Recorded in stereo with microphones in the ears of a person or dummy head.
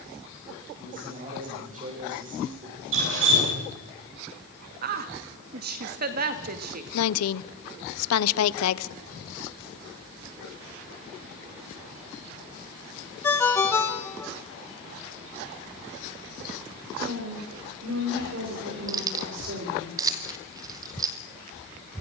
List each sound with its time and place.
0.8 s a man speaking: 40° right (ahead or behind), 8 m
2.9 s dripping: 75° right (ahead or behind), 9.5 m
4.8 s a woman speaking: 50° right (ahead or behind), 2 m
6.9 s a woman speaking: 85° left, 0.9 m
13.2 s a ringtone: 10° left (ahead or behind), 1.6 m
17.0 s a woman speaking: 75° right (ahead or behind), 6.5 m
18.9 s keys jangling: 20° right (ahead or behind), 1.3 m